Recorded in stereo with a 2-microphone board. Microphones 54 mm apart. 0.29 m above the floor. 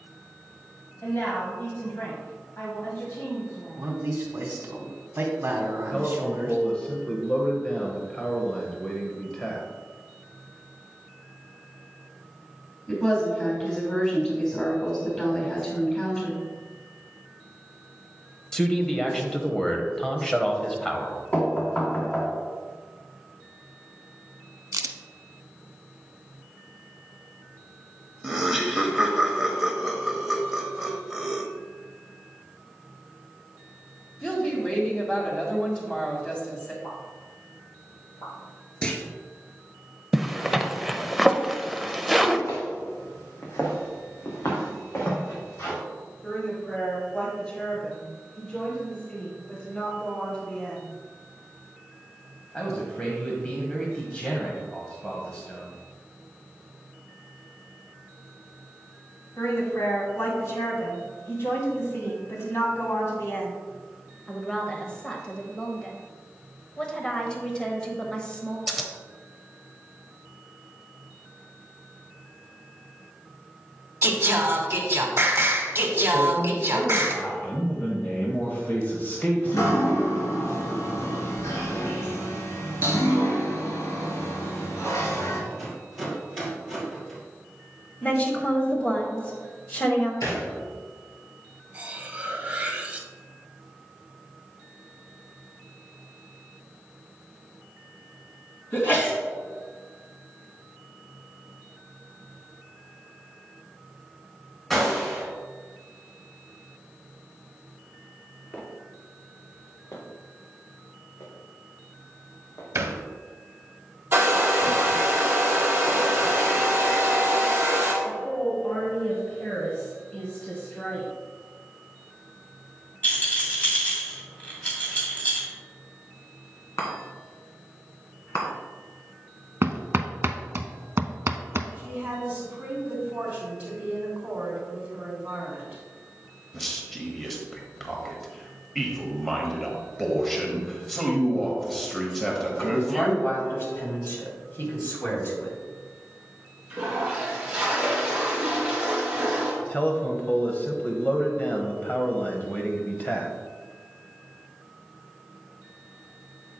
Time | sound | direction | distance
1.0 | a woman speaking | 50° left (ahead or behind) | 1.7 m
3.8 | a man speaking | 40° right (ahead or behind) | 1.1 m
5.9 | a man speaking | 20° left (ahead or behind) | 1.0 m
12.9 | a woman speaking | 15° left (ahead or behind) | 3 m
18.5 | a man speaking | 10° left (ahead or behind) | 1.0 m
21.3 | knocking | 30° left (ahead or behind) | 2.5 m
24.7 | a crack | 85° right | 0.6 m
28.2 | laughter | 5° right (ahead or behind) | 0.9 m
34.2 | a woman speaking | 20° left (ahead or behind) | 2 m
36.8 | a pop | 70° left (ahead or behind) | 2.5 m
38.8 | a clunk | 15° left (ahead or behind) | 1.0 m
40.1 | a zipper | centre (ahead or behind) | 0.5 m
42.5 | footsteps | 65° left (ahead or behind) | 1.5 m
46.2 | a woman speaking | 15° left (ahead or behind) | 3.5 m
52.5 | a man speaking | 20° left (ahead or behind) | 1.3 m
59.4 | a woman speaking | 55° left (ahead or behind) | 2 m
64.3 | a woman speaking | 15° left (ahead or behind) | 1.2 m
68.7 | scissors | centre (ahead or behind) | 1.0 m
74.0 | singing | 45° right (ahead or behind) | 1.0 m
76.1 | a man speaking | 35° left (ahead or behind) | 1.4 m
79.5 | dripping | 65° left (ahead or behind) | 2.5 m
85.5 | a rattle | centre (ahead or behind) | 3 m
88.0 | a woman speaking | 30° left (ahead or behind) | 1.5 m
90.2 | a thud | 70° left (ahead or behind) | 3 m
91.7 | cutlery clinking | 25° right (ahead or behind) | 0.8 m
98.7 | a sneeze | 45° left (ahead or behind) | 2.5 m
104.7 | a gunshot | 5° left (ahead or behind) | 2.5 m
108.5 | footsteps | 35° left (ahead or behind) | 2 m
112.8 | a thud | 55° right (ahead or behind) | 0.6 m
114.1 | a hair dryer | 40° right (ahead or behind) | 1.9 m
118.0 | a woman speaking | 30° left (ahead or behind) | 1.6 m
123.0 | a rattle | 30° left (ahead or behind) | 2 m
126.8 | a chime | 65° left (ahead or behind) | 1.7 m
129.6 | hammering | 45° right (ahead or behind) | 0.7 m
131.8 | a woman speaking | 30° right (ahead or behind) | 3.5 m
136.5 | a man speaking | 5° left (ahead or behind) | 1.2 m
142.6 | a woman speaking | 45° left (ahead or behind) | 2 m
146.7 | a toilet flushing | 20° right (ahead or behind) | 2.5 m
149.6 | a man speaking | 35° left (ahead or behind) | 1.1 m